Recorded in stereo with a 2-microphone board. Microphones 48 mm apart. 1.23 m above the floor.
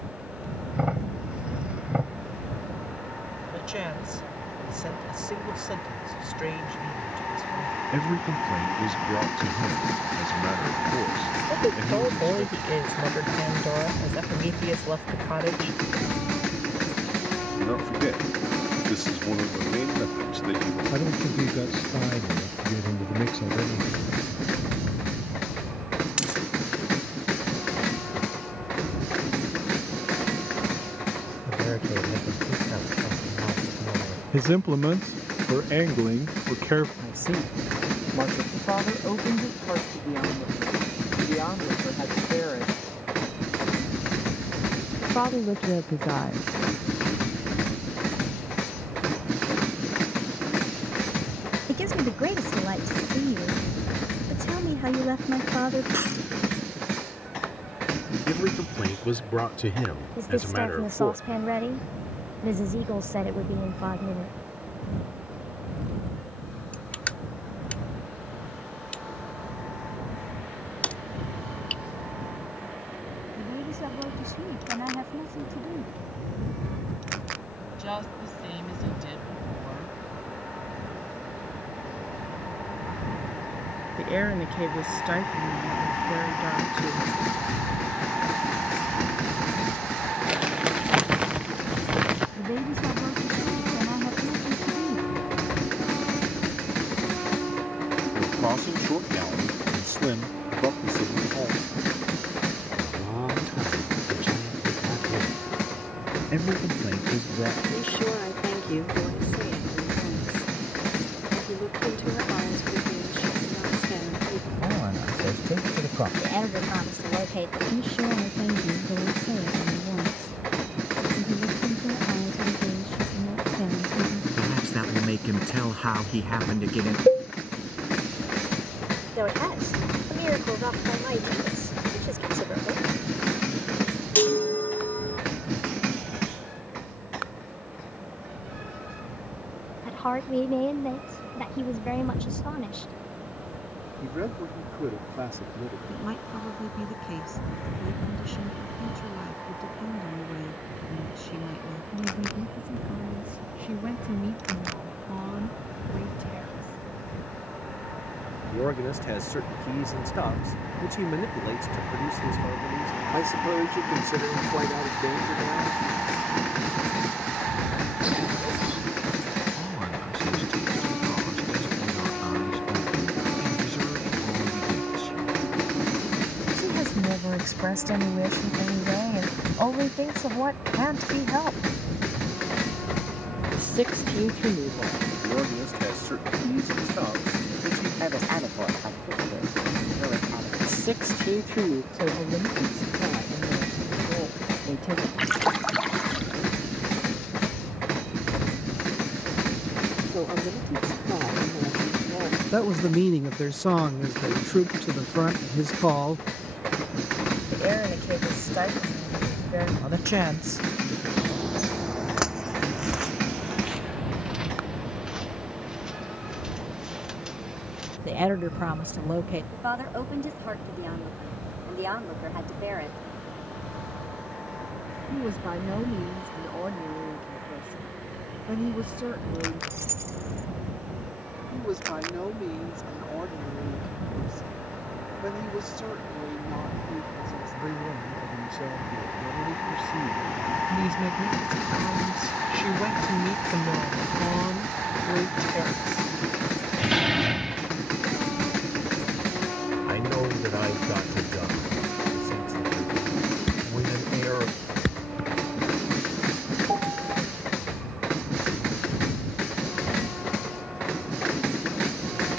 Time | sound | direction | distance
0.7 | a crack | 30° right (ahead or behind) | ?
3.4 | a man speaking | 20° right (ahead or behind) | ?
7.9 | a man speaking | 15° right (ahead or behind) | ?
11.5 | a woman speaking | 35° right (ahead or behind) | ?
17.6 | a man speaking | 10° right (ahead or behind) | ?
20.9 | a man speaking | 20° left (ahead or behind) | ?
26.2 | a dropped coin | 25° right (ahead or behind) | ?
31.4 | a man speaking | 5° right (ahead or behind) | ?
34.3 | a man speaking | 65° right (ahead or behind) | ?
37.0 | a man speaking | 55° right (ahead or behind) | ?
38.5 | a woman speaking | 35° left (ahead or behind) | ?
45.0 | a woman speaking | 25° left (ahead or behind) | ?
51.7 | a woman speaking | 85° right | ?
55.9 | breaking glass | 60° right (ahead or behind) | ?
58.3 | a man speaking | 30° left (ahead or behind) | ?
60.2 | a woman speaking | 55° right (ahead or behind) | ?
66.7 | crushing | 30° left (ahead or behind) | ?
73.4 | a woman speaking | 85° right | ?
77.8 | a woman speaking | 15° right (ahead or behind) | ?
84.0 | a woman speaking | 25° right (ahead or behind) | ?
90.3 | crumpling | 25° right (ahead or behind) | ?
92.4 | a woman speaking | 55° right (ahead or behind) | ?
98.2 | a man speaking | 60° right (ahead or behind) | ?
102.8 | a man speaking | 35° right (ahead or behind) | ?
106.3 | a man speaking | 30° right (ahead or behind) | ?
107.7 | a woman speaking | 35° left (ahead or behind) | ?
114.6 | a man speaking | 75° right (ahead or behind) | ?
116.2 | a woman speaking | 40° right (ahead or behind) | ?
117.7 | a woman speaking | 15° left (ahead or behind) | ?
124.4 | a man speaking | 20° right (ahead or behind) | ?
127.1 | a cowbell | 45° left (ahead or behind) | ?
129.2 | a woman speaking | 60° right (ahead or behind) | ?
134.2 | a chime | 40° left (ahead or behind) | ?
139.8 | a woman speaking | 25° left (ahead or behind) | ?
144.0 | a man speaking | 65° right (ahead or behind) | ?
145.9 | a woman speaking | 5° left (ahead or behind) | ?
151.9 | a woman speaking | 35° right (ahead or behind) | ?
158.5 | a man speaking | 65° left (ahead or behind) | ?
163.1 | a man speaking | 70° right (ahead or behind) | ?
168.0 | a bird | 30° right (ahead or behind) | ?
169.6 | a man speaking | 5° left (ahead or behind) | ?
176.6 | a woman speaking | 70° right (ahead or behind) | ?
183.5 | a man speaking | 35° right (ahead or behind) | ?
185.2 | a man speaking | 60° right (ahead or behind) | ?
188.0 | a woman speaking | 80° right | ?
190.6 | a man speaking | 55° right (ahead or behind) | ?
191.9 | a woman speaking | 20° right (ahead or behind) | ?
195.2 | a splash | 10° left (ahead or behind) | ?
200.1 | a woman speaking | 55° right (ahead or behind) | ?
202.5 | a man speaking | 5° right (ahead or behind) | ?
207.5 | a woman speaking | 65° right (ahead or behind) | ?
209.8 | a man speaking | 75° right (ahead or behind) | ?
211.2 | footsteps | 15° right (ahead or behind) | ?
218.1 | a woman speaking | 45° right (ahead or behind) | ?
219.5 | a woman speaking | 65° right (ahead or behind) | ?
225.1 | a woman speaking | 30° right (ahead or behind) | ?
229.7 | keys jangling | 70° right (ahead or behind) | ?
231.5 | a woman speaking | 15° right (ahead or behind) | ?
237.5 | a man speaking | 20° right (ahead or behind) | ?
240.7 | a woman speaking | 20° right (ahead or behind) | ?
246.8 | a door slam | 10° right (ahead or behind) | ?
249.9 | a man speaking | 85° right | ?
253.5 | a thud | centre (ahead or behind) | ?
256.7 | a piano | 70° right (ahead or behind) | ?